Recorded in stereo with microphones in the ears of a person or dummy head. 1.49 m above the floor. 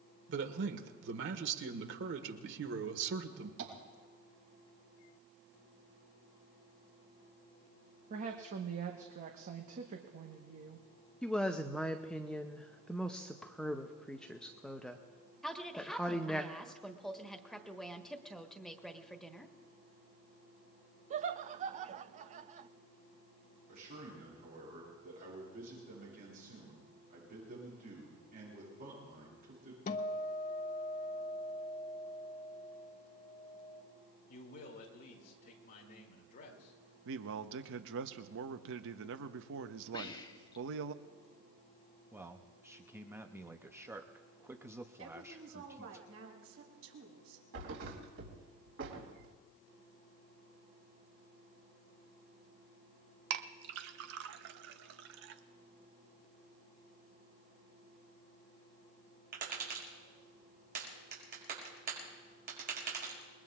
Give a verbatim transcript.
But at length the majesty and the courage of the hero asserted them. Perhaps from the abstract scientific point of view, he was, in my opinion, the most superb of creatures, Clodagh. How did it that happen, I asked, when Polton had crept away on tiptoe to make ready for dinner. Assuring them, however, that I would visit them again soon, I bid them adieu, and with Buntline took the... You will at least take my name and address. Meanwhile, Dick had dressed with more rapidity than ever before in his life, fully al- Well, she came at me like a shark, quick as a flash. Everything's all right now except tools.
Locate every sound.
0.3 s a man speaking: 65° right (ahead or behind), 1.5 m
3.6 s tapping: 85° right, 6.5 m
8.1 s a woman speaking: 45° right (ahead or behind), 1.1 m
11.2 s a woman speaking: 5° left (ahead or behind), 0.6 m
15.4 s a woman speaking: 5° left (ahead or behind), 1.3 m
21.1 s laughter: 40° right (ahead or behind), 0.6 m
23.7 s a man speaking: 50° right (ahead or behind), 10 m
29.9 s a guitar: 50° left (ahead or behind), 0.9 m
34.3 s a man speaking: 50° left (ahead or behind), 3 m
37.0 s a man speaking: 70° right (ahead or behind), 0.8 m
39.9 s whispering: 25° left (ahead or behind), 1.6 m
42.1 s a man speaking: 10° right (ahead or behind), 0.6 m
45.0 s a woman speaking: 90° right, 4.5 m
47.5 s a thud: 75° right (ahead or behind), 4 m
53.3 s a clink: 60° right (ahead or behind), 0.7 m
59.3 s tapping: 55° right (ahead or behind), 5.5 m